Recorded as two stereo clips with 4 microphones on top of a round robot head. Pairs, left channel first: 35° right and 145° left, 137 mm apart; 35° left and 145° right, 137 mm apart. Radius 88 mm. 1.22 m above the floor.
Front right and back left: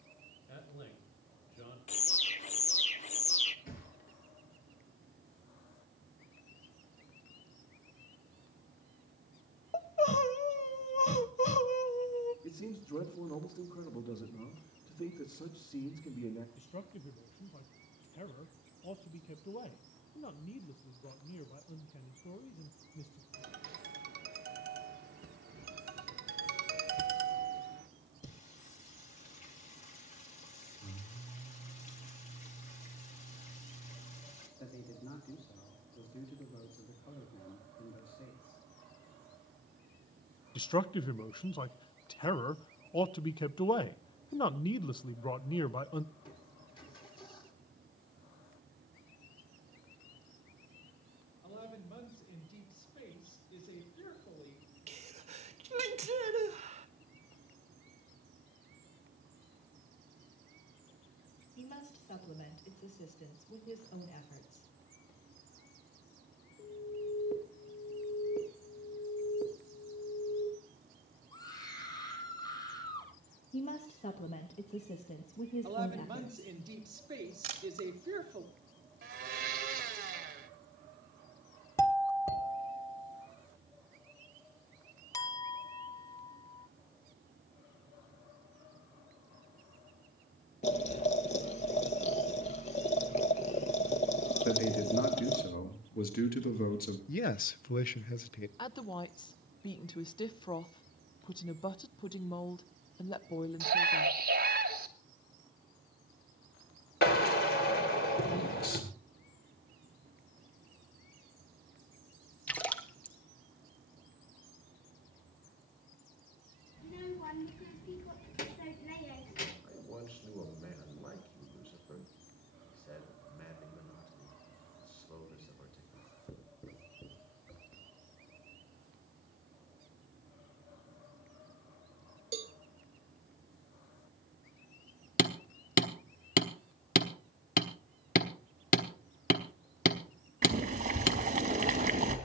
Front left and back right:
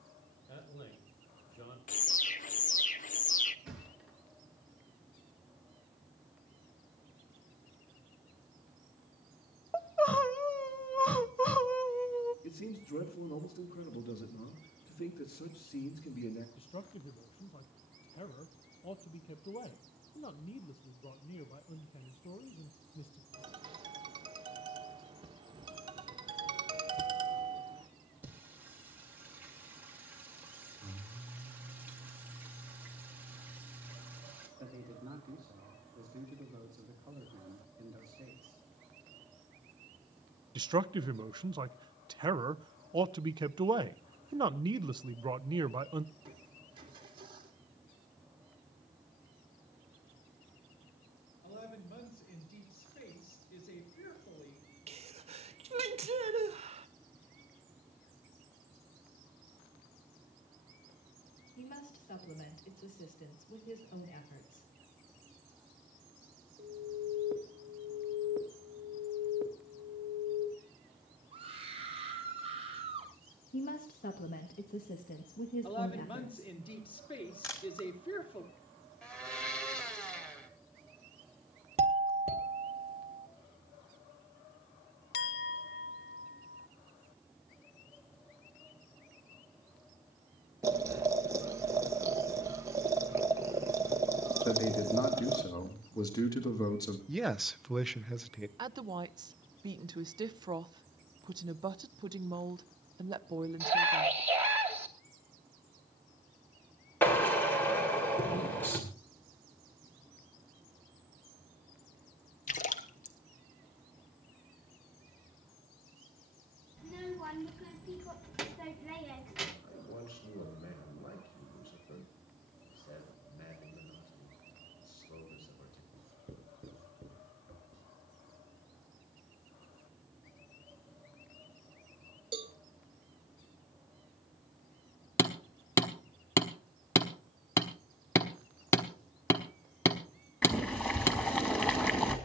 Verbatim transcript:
At length, John. It seems dreadful and almost incredible, does it not? To think that such scenes can be enacted. Destructive emotions like terror ought to be kept away, and not needlessly brought near by uncanny stories and mystical. That they did not do so was due to the votes of the colored men in those states. Destructive emotions like terror ought to be kept away, and not needlessly brought near by un- Eleven months in deep space is a fearfully... He must supplement its assistance with his own efforts. He must supplement its assistance with his own efforts. Eleven months in deep space is a fearful... That they did not do so was due to the votes of... Yes, Felicia hesitated. Add the whites, beaten to a stiff froth, put in a buttered pudding mould, and let boil until done. No one, because peacocks don't lay eggs. I once knew a man like you, Lucifer, he said with maddening monotony, the slowness of articulation.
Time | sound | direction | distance
0.5 | a man speaking | 30° right | 5 m
1.9 | an alarm | 5° left | 0.5 m
3.6 | a thud | 60° right | 4 m
9.7 | crying | 45° right | 1.0 m
12.4 | a man speaking | 30° left | 2 m
16.6 | a man speaking | 5° right | 0.8 m
23.3 | a ringtone | 155° left | 0.8 m
28.2 | singing | 70° right | 2 m
34.6 | a man speaking | 85° right | 2.5 m
40.5 | a man speaking | 90° right | 0.6 m
46.1 | crushing | 90° right | 2.5 m
51.4 | a woman speaking | 20° left | 4.5 m
54.9 | a sneeze | 175° left | 1.0 m
61.6 | a woman speaking | 5° left | 4 m
66.6 | an alarm | 75° right | 2.5 m
71.3 | a scream | 95° right | 7.5 m
73.5 | a woman speaking | 10° left | 1.5 m
75.6 | a woman speaking | 85° left | 3 m
77.4 | a camera shutter | 100° left | 3 m
79.0 | a blender | 115° left | 1.8 m
81.8 | a doorbell | 105° right | 1.7 m
85.1 | a clink | 35° left | 0.5 m
90.6 | boiling | 75° right | 1.1 m
94.5 | a man speaking | 30° right | 2 m
97.1 | a man speaking | 60° right | 0.5 m
98.6 | a woman speaking | 90° right | 0.7 m
103.6 | a scream | 140° left | 0.9 m
107.0 | a drill | 45° right | 2.5 m
112.5 | a splash | 45° left | 1.2 m
116.8 | a child speaking | 60° right | 2.5 m
119.6 | a man speaking | 45° left | 5 m
125.9 | writing | 100° right | 4 m
132.3 | a cowbell | 170° left | 0.7 m
135.2 | hammering | 35° right | 0.9 m
140.4 | boiling | 110° left | 2.5 m